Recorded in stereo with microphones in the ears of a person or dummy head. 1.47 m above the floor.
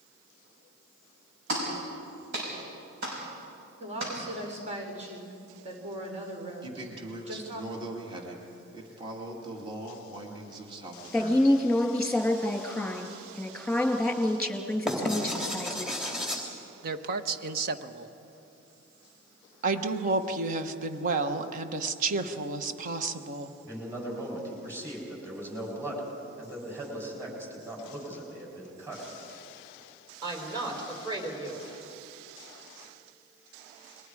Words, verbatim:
Well, opposite I spied a chief that bore another road. Keeping to its northerly heading, it followed the long windings of south. That union can only be severed by a crime, and a crime of that nature brings its own to society. Their parts inseparable. I do hope you have been well and as cheerful as possible. In another moment he perceived that there was no blood, and that the headless necks did not look as if they had been cut. I'm not afraid of you.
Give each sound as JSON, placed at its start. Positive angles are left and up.
{"t": 1.5, "sound": "a clap", "side_deg": -70, "distance_m": 6.0}
{"t": 3.8, "sound": "a woman speaking", "side_deg": -40, "distance_m": 4.0}
{"t": 6.6, "sound": "a man speaking", "side_deg": -30, "distance_m": 2.5}
{"t": 11.1, "sound": "a woman speaking", "side_deg": 5, "distance_m": 2.5}
{"t": 14.9, "sound": "writing", "side_deg": -5, "distance_m": 3.0}
{"t": 16.8, "sound": "a man speaking", "side_deg": -55, "distance_m": 1.2}
{"t": 19.6, "sound": "a woman speaking", "side_deg": -50, "distance_m": 1.4}
{"t": 23.6, "sound": "a man speaking", "side_deg": -15, "distance_m": 8.0}
{"t": 30.2, "sound": "a woman speaking", "side_deg": -25, "distance_m": 4.5}